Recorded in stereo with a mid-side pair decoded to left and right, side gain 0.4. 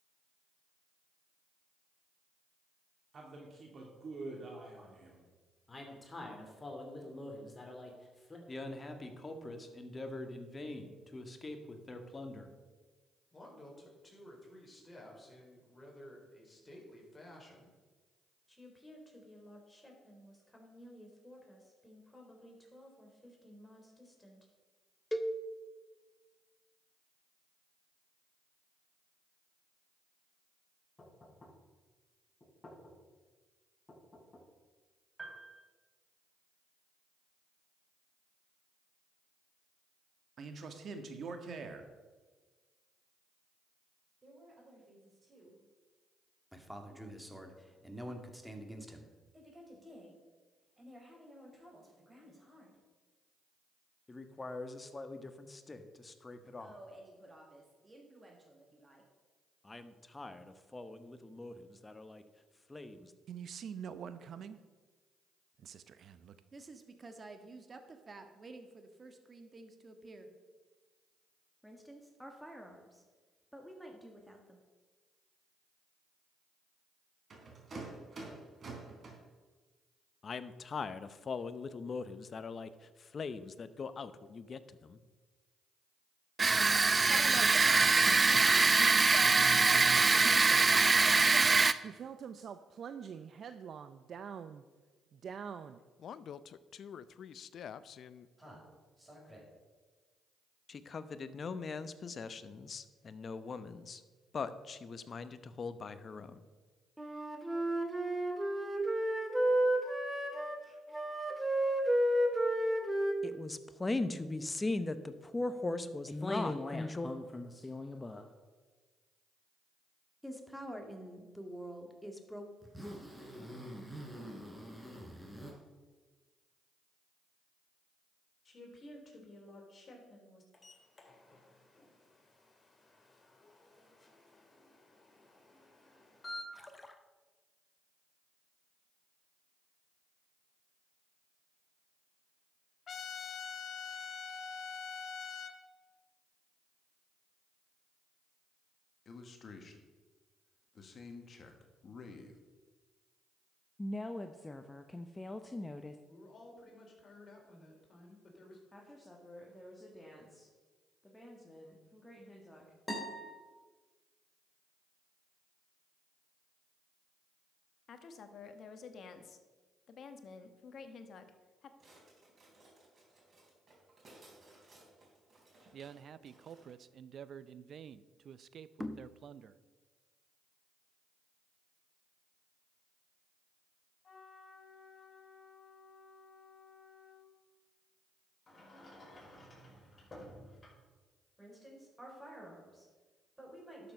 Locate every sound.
3.1 s a man speaking: 45° right, 2.5 m
5.7 s a man speaking: 30° left, 2.5 m
8.5 s a man speaking: 30° left, 1.8 m
13.3 s a man speaking: 25° left, 4.5 m
18.5 s a woman speaking: 10° left, 4 m
25.1 s a cowbell: 5° left, 0.9 m
31.0 s knocking: 25° left, 5.5 m
35.2 s a piano: 15° right, 3 m
40.4 s a man speaking: 55° right, 1.6 m
44.2 s a woman speaking: 30° right, 4 m
46.5 s a man speaking: straight ahead, 2 m
49.3 s a woman speaking: 15° right, 5 m
54.1 s a man speaking: 30° left, 1.3 m
56.6 s a woman speaking: 25° right, 2.0 m
59.6 s a man speaking: 25° left, 1.0 m
63.3 s a man speaking: 60° right, 0.8 m
66.5 s a woman speaking: 35° right, 1.5 m
71.6 s a woman speaking: straight ahead, 1.6 m
77.3 s a rattle: 40° right, 3.5 m
80.2 s a man speaking: 50° left, 0.7 m
86.4 s crushing: 30° right, 0.5 m
91.8 s a woman speaking: 55° right, 0.5 m
96.0 s a man speaking: 65° left, 0.5 m
98.4 s a man speaking: 15° right, 6 m
100.7 s a man speaking: 50° left, 0.8 m
107.0 s a flute: 5° right, 1.7 m
113.2 s a woman speaking: 25° left, 0.9 m
116.1 s a man speaking: 25° left, 0.8 m
120.2 s a woman speaking: 5° left, 2.0 m
122.6 s a zipper: straight ahead, 3.5 m
128.4 s a woman speaking: 40° left, 4 m
130.5 s a sliding door: 30° left, 2.0 m
136.5 s a splash: 25° left, 1.1 m
142.9 s a trumpet: 60° left, 1.2 m
149.1 s a man speaking: 55° left, 1.6 m
153.8 s a woman speaking: 20° left, 0.7 m
156.1 s a man speaking: 45° left, 4 m
158.7 s a woman speaking: 15° left, 2 m
162.9 s a guitar: 20° left, 3 m
167.9 s a woman speaking: 65° left, 1.2 m
171.8 s a drawer: 40° right, 4 m
175.7 s a man speaking: 60° right, 0.5 m
178.8 s knocking: 10° left, 0.8 m
184.0 s a trumpet: 45° left, 6 m
188.5 s a sliding door: 35° left, 5.5 m
191.4 s a woman speaking: 10° right, 5.5 m